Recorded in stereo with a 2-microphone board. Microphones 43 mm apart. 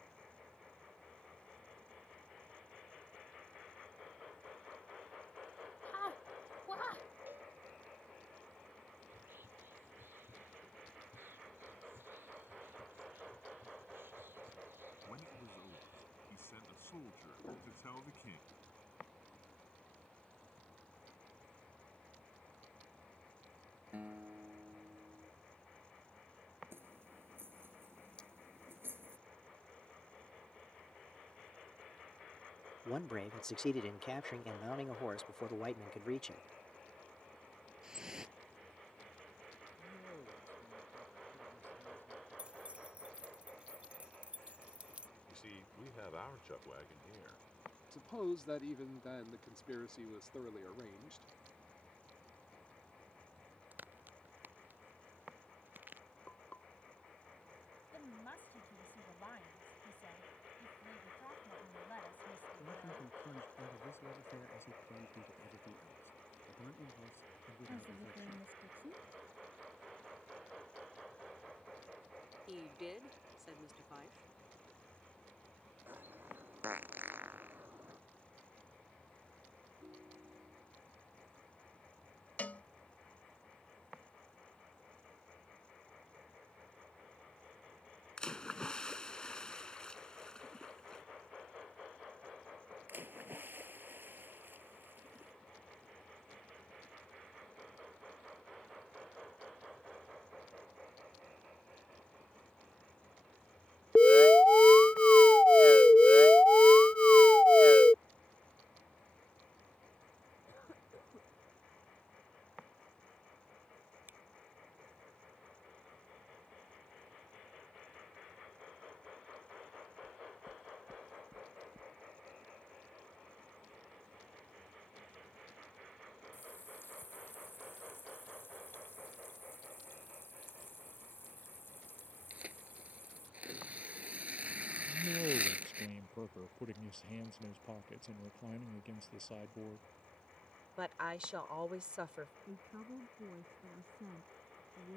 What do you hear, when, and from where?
5.8 s a scream: 40° left (ahead or behind); by 7.1 s 35° left (ahead or behind)
7.3 s a cowbell: 50° right (ahead or behind)
9.1 s whispering: 65° right (ahead or behind)
15.1 s a man speaking: 70° left (ahead or behind)
17.4 s a piano: 85° left
23.9 s a guitar: 40° right (ahead or behind)
26.7 s keys jangling: 65° right (ahead or behind)
28.2 s cutlery clinking: 20° left (ahead or behind)
32.9 s a man speaking: 15° left (ahead or behind)
37.8 s dripping: 20° right (ahead or behind)
39.8 s a man speaking: 50° left (ahead or behind)
42.4 s keys jangling: 30° right (ahead or behind)
45.3 s a man speaking: 20° left (ahead or behind)
47.9 s a man speaking: 20° left (ahead or behind)
53.7 s a crack: 45° right (ahead or behind)
56.3 s frying: 40° left (ahead or behind)
57.9 s a woman speaking: 45° left (ahead or behind)
62.6 s a man speaking: 80° left
67.7 s a woman speaking: 45° right (ahead or behind)
72.5 s a woman speaking: 5° right (ahead or behind)
75.9 s a bird: 50° right (ahead or behind)
79.8 s a ringtone: 55° right (ahead or behind)
82.4 s a cowbell: 40° left (ahead or behind)
88.2 s a splash: 20° left (ahead or behind)
92.9 s a splash: 55° right (ahead or behind)
104.0 s an alarm: 25° left (ahead or behind)
110.5 s a cough: 50° left (ahead or behind)
114.1 s a finger snap: 50° right (ahead or behind)
120.0 s knocking: 25° right (ahead or behind)
126.3 s a running tap: 65° left (ahead or behind)
132.3 s tearing paper: 35° right (ahead or behind)
134.9 s a man speaking: 15° left (ahead or behind)
140.8 s a woman speaking: 25° right (ahead or behind)
142.5 s a woman speaking: 45° right (ahead or behind)